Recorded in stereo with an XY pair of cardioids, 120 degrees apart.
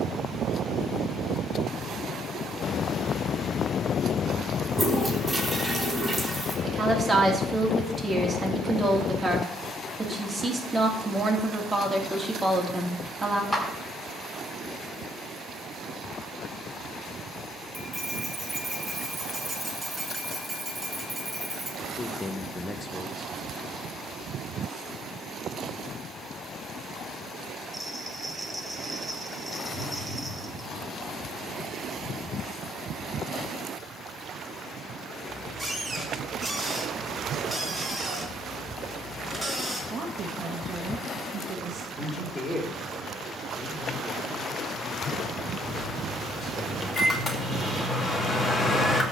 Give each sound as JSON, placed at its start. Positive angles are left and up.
{"t": 4.7, "sound": "a toilet flushing", "azimuth_deg": -10, "distance_m": 4.5}
{"t": 6.6, "sound": "a woman speaking", "azimuth_deg": -10, "distance_m": 3.0}
{"t": 13.5, "sound": "a clap", "azimuth_deg": 10, "distance_m": 3.5}
{"t": 17.7, "sound": "cutlery clinking", "azimuth_deg": -15, "distance_m": 5.0}
{"t": 21.8, "sound": "a man speaking", "azimuth_deg": 20, "distance_m": 0.8}
{"t": 27.7, "sound": "a bell", "azimuth_deg": 5, "distance_m": 1.0}
{"t": 29.7, "sound": "a phone buzzing", "azimuth_deg": 25, "distance_m": 3.0}
{"t": 35.3, "sound": "a squeak", "azimuth_deg": -5, "distance_m": 3.0}
{"t": 39.9, "sound": "a woman speaking", "azimuth_deg": -30, "distance_m": 1.5}
{"t": 42.0, "sound": "a man speaking", "azimuth_deg": 15, "distance_m": 4.5}
{"t": 45.6, "sound": "a microwave", "azimuth_deg": 25, "distance_m": 2.0}